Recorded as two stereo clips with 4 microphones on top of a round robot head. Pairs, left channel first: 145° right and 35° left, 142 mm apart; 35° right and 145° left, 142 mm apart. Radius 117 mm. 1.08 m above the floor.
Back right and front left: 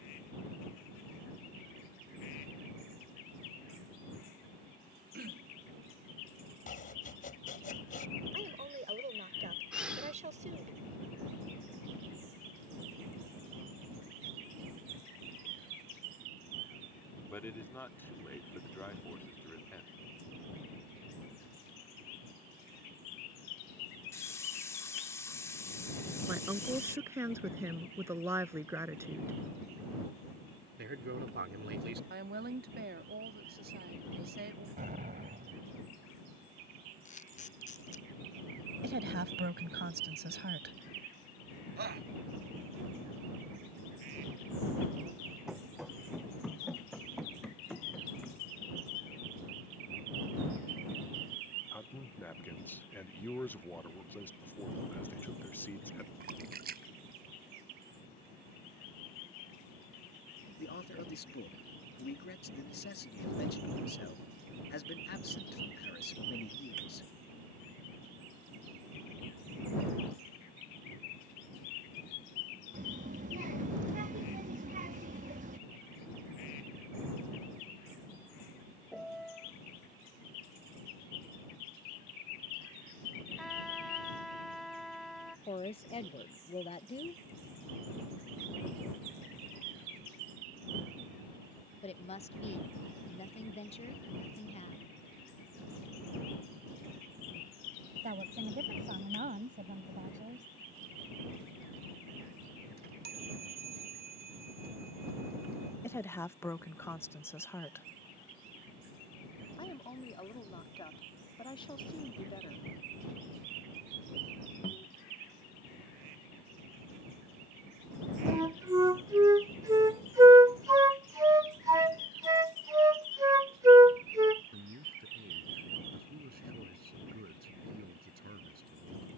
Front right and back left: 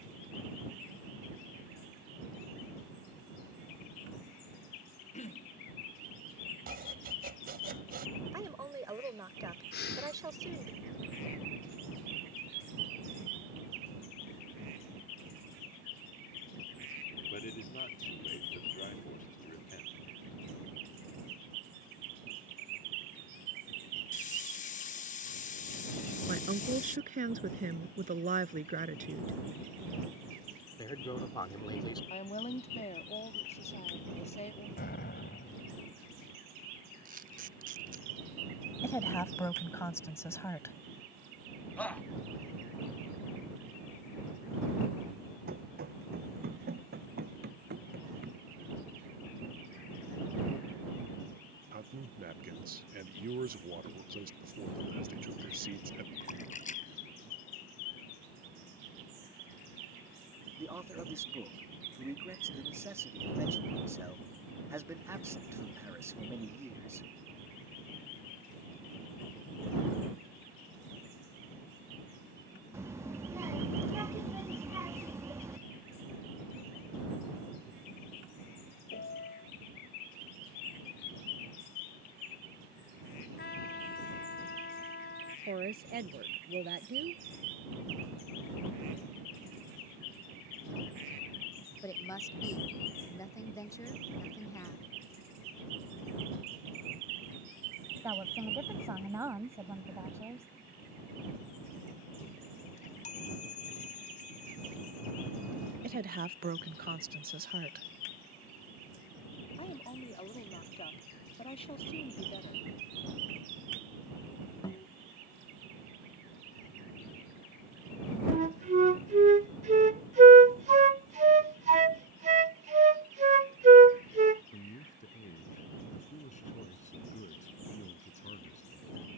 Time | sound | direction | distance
5.1 | throat clearing | 10° left | ?
6.7 | chopping | 175° left | ?
8.3 | a woman speaking | 80° left | ?
9.7 | breathing | 50° right | ?
17.3 | a man speaking | 70° right | ?
24.1 | a hiss | 75° right | ?
26.3 | a woman speaking | 105° left | ?
30.8 | a man speaking | 30° left | ?
32.1 | a woman speaking | 15° left | ?
34.8 | an explosion | 5° right | ?
37.0 | a camera shutter | 175° left | ?
38.8 | a woman speaking | 40° left | ?
41.8 | a shout | 50° left | ?
45.5 | running footsteps | 120° left | ?
51.7 | a man speaking | 135° left | ?
56.2 | a splash | 10° left | ?
60.6 | a man speaking | 140° right | ?
72.7 | a child speaking | 75° left | ?
78.9 | a piano | 55° right | ?
83.4 | a trumpet | 55° right | ?
85.5 | a woman speaking | 160° left | ?
91.8 | a woman speaking | 100° right | ?
98.0 | a woman speaking | 75° left | ?
102.8 | a chime | 10° left | ?
105.8 | a woman speaking | 140° left | ?
109.6 | a woman speaking | 85° right | ?
114.6 | a guitar | 100° right | ?
118.3 | a flute | 105° left | ?
124.5 | a man speaking | 10° left | ?